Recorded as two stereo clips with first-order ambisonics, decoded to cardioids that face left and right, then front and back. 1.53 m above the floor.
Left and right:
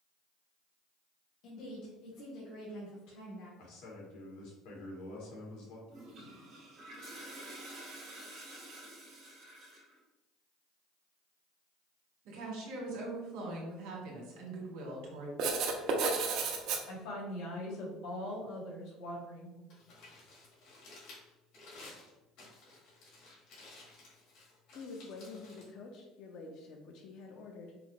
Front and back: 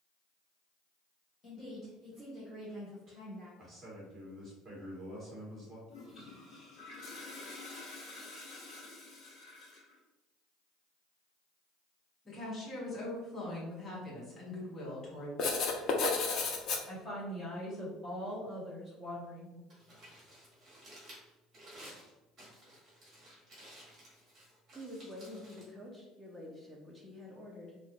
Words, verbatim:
I said I do. This bigger the lesson of his life. The cashier was overflowing with happiness and goodwill toward me. I find the eyes of all others wandering. He was waiting for the coach, your ladyship, which he had ordered.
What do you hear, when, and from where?
1.4 s a woman speaking: 60° left, 1.2 m; by 3.5 s 120° left, 3.5 m
3.6 s a man speaking: 100° left, 1.6 m
5.9 s a toilet flushing: 50° right, 2.0 m
12.2 s a woman speaking: 75° right, 1.7 m
15.4 s writing: 50° right, 0.6 m
16.9 s a woman speaking: 80° left, 1.6 m
19.7 s crumpling: 110° left, 1.9 m
24.8 s a woman speaking: 90° left, 0.5 m